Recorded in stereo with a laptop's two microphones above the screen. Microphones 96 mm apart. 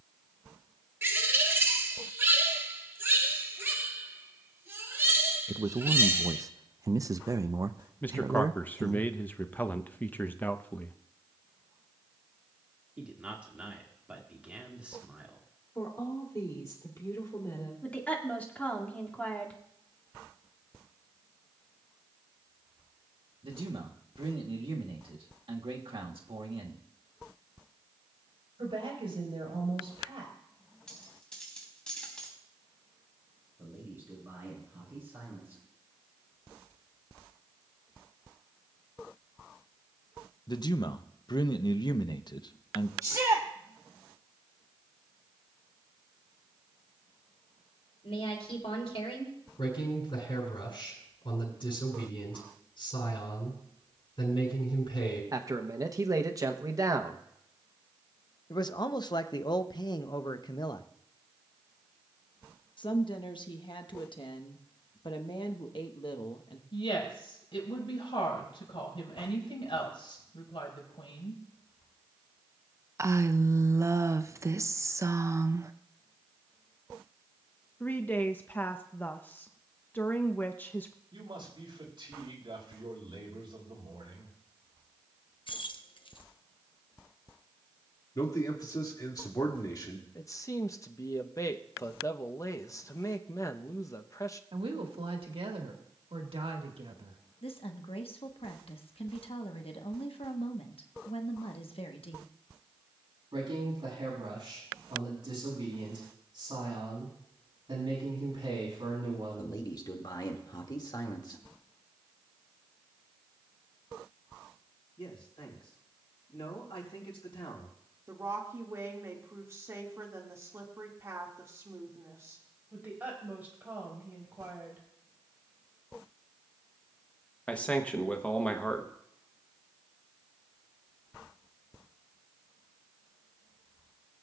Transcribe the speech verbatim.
It was a woman's voice, and Missus Barrymore, Mister paler Crocker and... surveyed his repellent features doubtfully. He did not deny it, but began to smile. For all these, the beautiful Meta... With the utmost calm, he inquired. The Duma, brilliantly illuminated, and great crowds pouring in. Her bag is in there almost packed. The lady stood by in haughty silence. The Duma, brilliantly illuminated, and... May I keep on caring? Breaking the hairbrush on the disobedient scion, then making him pay. After a minute, he laid it gently down. It was almost like the old paying over at Camilla. Some dinners he had to attend, but a man who ate little and... Yes, it would be hard to call him anything else, replied the Queen. I love this song. Three days passed thus, during which his... You must be fatigued after your labors of the morning. Note the emphasis in subordination. It seems to be a bait the devil lays to make men lose their precious... And we will fly together, or die together. This ungraceful practice can be tolerated only for a moment, when the mud is very deep. Breaking the hairbrush on the disobedient scion, then making him pay for a new one. The lady stood by in haughty silence. Yes, thanks. No, I think it's the town. The rocky way may prove safer than the slippery path of smoothness. With the utmost calm, he inquired. I sanction with all my heart.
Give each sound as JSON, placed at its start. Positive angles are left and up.
{"t": 1.0, "sound": "a bird", "side_deg": -25, "distance_m": 0.9}
{"t": 5.5, "sound": "a man speaking", "side_deg": -35, "distance_m": 0.5}
{"t": 8.0, "sound": "a man speaking", "side_deg": 20, "distance_m": 0.6}
{"t": 13.0, "sound": "a man speaking", "side_deg": -15, "distance_m": 1.8}
{"t": 15.8, "sound": "a woman speaking", "side_deg": 35, "distance_m": 2.5}
{"t": 17.8, "sound": "a woman speaking", "side_deg": 15, "distance_m": 2.0}
{"t": 23.4, "sound": "a man speaking", "side_deg": -65, "distance_m": 1.4}
{"t": 28.6, "sound": "a woman speaking", "side_deg": -65, "distance_m": 4.5}
{"t": 30.9, "sound": "a dropped coin", "side_deg": 10, "distance_m": 3.0}
{"t": 33.6, "sound": "a man speaking", "side_deg": -25, "distance_m": 8.0}
{"t": 40.5, "sound": "a man speaking", "side_deg": 45, "distance_m": 0.5}
{"t": 43.0, "sound": "a shout", "side_deg": -40, "distance_m": 1.2}
{"t": 48.0, "sound": "a woman speaking", "side_deg": 75, "distance_m": 3.5}
{"t": 49.6, "sound": "a man speaking", "side_deg": 60, "distance_m": 7.0}
{"t": 55.3, "sound": "a man speaking", "side_deg": -35, "distance_m": 0.7}
{"t": 58.5, "sound": "a man speaking", "side_deg": 45, "distance_m": 0.6}
{"t": 62.8, "sound": "a woman speaking", "side_deg": 55, "distance_m": 1.0}
{"t": 66.7, "sound": "a woman speaking", "side_deg": 60, "distance_m": 4.5}
{"t": 73.0, "sound": "a woman speaking", "side_deg": -30, "distance_m": 0.5}
{"t": 77.8, "sound": "a woman speaking", "side_deg": 20, "distance_m": 0.6}
{"t": 81.1, "sound": "a man speaking", "side_deg": -55, "distance_m": 5.0}
{"t": 85.5, "sound": "keys jangling", "side_deg": 60, "distance_m": 0.7}
{"t": 88.2, "sound": "a man speaking", "side_deg": 40, "distance_m": 1.8}
{"t": 90.2, "sound": "a man speaking", "side_deg": 35, "distance_m": 0.7}
{"t": 94.5, "sound": "a woman speaking", "side_deg": -75, "distance_m": 1.6}
{"t": 97.4, "sound": "a woman speaking", "side_deg": 75, "distance_m": 1.0}
{"t": 103.3, "sound": "a man speaking", "side_deg": -50, "distance_m": 7.5}
{"t": 109.4, "sound": "a man speaking", "side_deg": 45, "distance_m": 1.7}
{"t": 115.0, "sound": "a man speaking", "side_deg": 65, "distance_m": 3.0}
{"t": 118.1, "sound": "a woman speaking", "side_deg": -30, "distance_m": 1.7}
{"t": 122.7, "sound": "a woman speaking", "side_deg": -20, "distance_m": 4.5}
{"t": 127.5, "sound": "a man speaking", "side_deg": 15, "distance_m": 0.8}